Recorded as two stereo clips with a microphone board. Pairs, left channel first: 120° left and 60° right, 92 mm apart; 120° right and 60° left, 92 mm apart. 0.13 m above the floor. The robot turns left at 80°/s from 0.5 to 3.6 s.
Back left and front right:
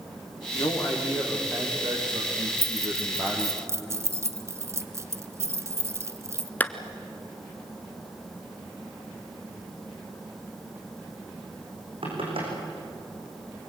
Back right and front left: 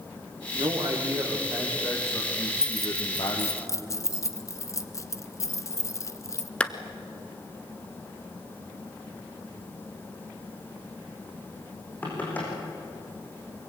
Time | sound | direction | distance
0.5 | a man speaking | 95° left | 5 m
2.6 | keys jangling | 15° right | 1.1 m
6.6 | a clap | 170° left | 1.0 m
12.0 | knocking | 45° right | 7.5 m